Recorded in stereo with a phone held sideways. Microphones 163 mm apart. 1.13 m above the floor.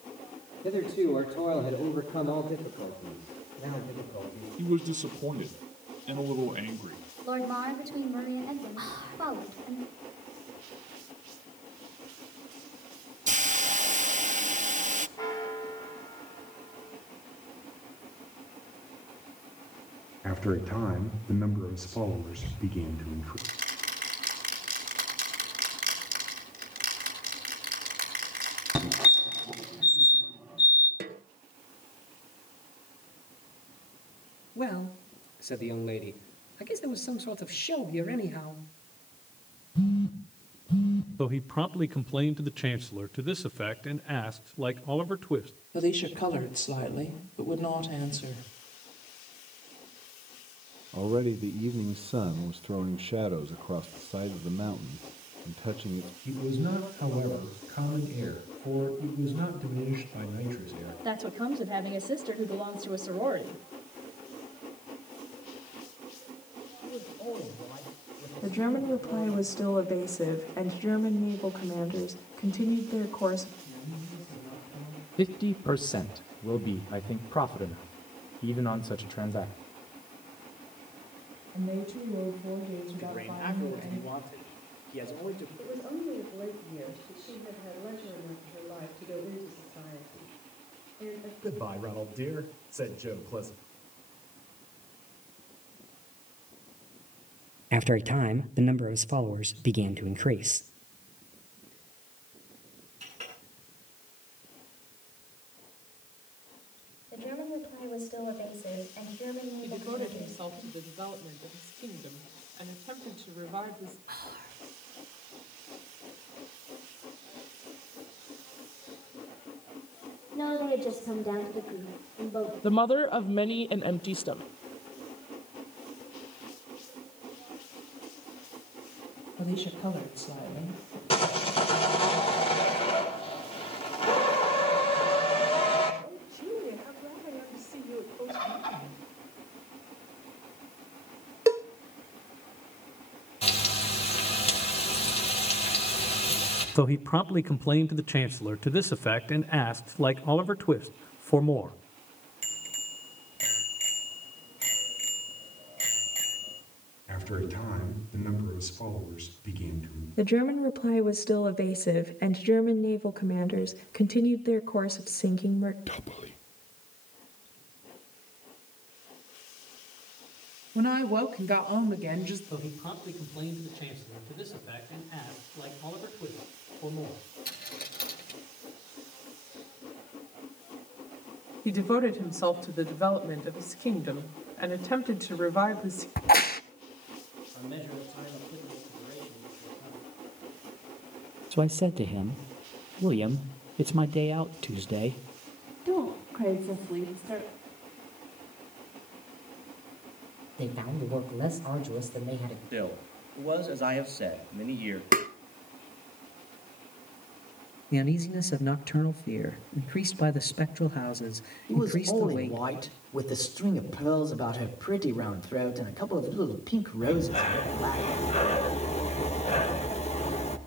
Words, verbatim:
Hitherto our toil had overcome all difficulties. Now difficulties. He was disappointed and a little angry. Lord Mar, between Murray and Edwin, followed and... After a time, the number of his followers began to increase. Well, said the young lady, I guess there was some sort of show here anyhow. So he promptly complained to the Chancellor to this effect and asked, like Oliver Twist. Felicia colored slightly, but would not answer. Already the evening sun was throwing shadows across the side of the mountain and touching it. It was not, however, common air, for it was not diminished by nitrous air. That's what comes of having a sister who belongs to a sorority. The German reply was still evasive, and German naval commanders continued their course. Fifty percent will be, I think, profit enough, even on such a transaction. And they too rode four days without finding any. He wanted. He has only to. It was only of late years that she had had leisure enough in her life to go into society. And a... Goodbye, Ronald dear, said Joe pleasantly. After a time, the number of his followers began to increase. The German reply was still evasive, and Germany... He devoted himself to the development of his kingdom and attempted to revive his... No, they had just come down to the group, and both... The mother of many an empty stomach. Alicia colored slightly. Oh, Julia, how glad I am to see you at close quarters. So he promptly complained to the Chancellor to this effect and asked, like Oliver Twist, for more. After a time, the number of his followers began to... The German reply was still evasive, and German naval commanders continued their course of sinking mer... Doubly. When I woke and got home again, just... So he promptly complained to the Chancellor to this effect and asked, like Oliver Twist, for more. He devoted himself to the development of his kingdom and attempted to revive his... A measure of time applicable to duration. So I said to him, William, it's my day out Tuesday. Don't, cried Cecily, start. They found the work less arduous than they had. Still, it was, as I have said, many years. The uneasiness of nocturnal fear, increased by the spectral houses, it increased was all the weight. In white, with a string of pearls about her pretty round throat and a couple of little pink roses in her black.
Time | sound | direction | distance
0.6 | a man speaking | 30° left (ahead or behind) | 3 m
4.6 | a man speaking | 50° right (ahead or behind) | 1.3 m
7.2 | a woman speaking | 20° right (ahead or behind) | 5.5 m
8.8 | whispering | 25° right (ahead or behind) | 9.5 m
13.3 | a hiss | 50° right (ahead or behind) | 0.7 m
15.2 | a bell | 25° left (ahead or behind) | 3.5 m
20.2 | a man speaking | 5° left (ahead or behind) | 3 m
22.4 | ticking | 55° right (ahead or behind) | 7 m
28.8 | a fire alarm | 5° right (ahead or behind) | 2.5 m
31.0 | a snare drum | 85° right | 1.5 m
34.5 | a man speaking | 70° left (ahead or behind) | 2 m
39.8 | a phone buzzing | 30° left (ahead or behind) | 2.5 m
41.2 | a man speaking | centre (ahead or behind) | 0.5 m
45.7 | a woman speaking | 50° left (ahead or behind) | 3.5 m
50.9 | a man speaking | 35° right (ahead or behind) | 0.7 m
56.2 | a man speaking | 65° right (ahead or behind) | 6 m
61.0 | a woman speaking | 25° right (ahead or behind) | 3 m
66.8 | a man speaking | 30° left (ahead or behind) | 4 m
68.4 | a woman speaking | 20° left (ahead or behind) | 3 m
73.7 | a man speaking | 5° left (ahead or behind) | 8 m
75.2 | a man speaking | 25° left (ahead or behind) | 1.2 m
81.5 | a woman speaking | 35° right (ahead or behind) | 8 m
83.0 | a man speaking | 65° left (ahead or behind) | 3 m
85.6 | a woman speaking | 5° right (ahead or behind) | 7 m
91.4 | a man speaking | 15° right (ahead or behind) | 3.5 m
97.7 | a man speaking | 50° right (ahead or behind) | 0.8 m
103.0 | a clink | 45° right (ahead or behind) | 9 m
107.1 | a woman speaking | 50° left (ahead or behind) | 8.5 m
109.6 | a woman speaking | 35° right (ahead or behind) | 3.5 m
114.1 | whispering | 65° right (ahead or behind) | 1.8 m
120.3 | a woman speaking | 25° left (ahead or behind) | 3 m
122.6 | a woman speaking | 35° left (ahead or behind) | 0.7 m
129.4 | a woman speaking | 35° left (ahead or behind) | 7.5 m
131.1 | sawing | 35° left (ahead or behind) | 4 m
136.0 | a woman speaking | 20° right (ahead or behind) | 5.5 m
138.3 | a bird | 30° left (ahead or behind) | 9 m
141.5 | a cowbell | 15° right (ahead or behind) | 0.6 m
143.4 | frying | 40° left (ahead or behind) | 4.5 m
146.8 | a man speaking | 15° left (ahead or behind) | 0.7 m
152.4 | a bicycle bell | 40° right (ahead or behind) | 5 m
157.1 | a man speaking | 50° left (ahead or behind) | 6.5 m
160.2 | a woman speaking | 70° left (ahead or behind) | 1.7 m
165.9 | whispering | 45° left (ahead or behind) | 0.5 m
170.8 | a woman speaking | 70° right (ahead or behind) | 2.5 m
172.5 | a man speaking | 25° left (ahead or behind) | 6.5 m
177.4 | a dropped coin | 65° left (ahead or behind) | 3 m
181.7 | a woman speaking | 15° left (ahead or behind) | 2.5 m
186.2 | a crack | 65° left (ahead or behind) | 0.9 m
187.5 | a man speaking | 35° left (ahead or behind) | 9 m
191.5 | a man speaking | 35° right (ahead or behind) | 0.9 m
195.8 | a woman speaking | 10° right (ahead or behind) | 3 m
200.6 | a man speaking | 35° right (ahead or behind) | 6 m
202.7 | a man speaking | 70° right (ahead or behind) | 2 m
205.1 | tapping | 55° right (ahead or behind) | 0.8 m
207.9 | a man speaking | 70° left (ahead or behind) | 1.3 m
211.7 | a man speaking | 25° left (ahead or behind) | 3.5 m
217.0 | breathing | 40° left (ahead or behind) | 1.6 m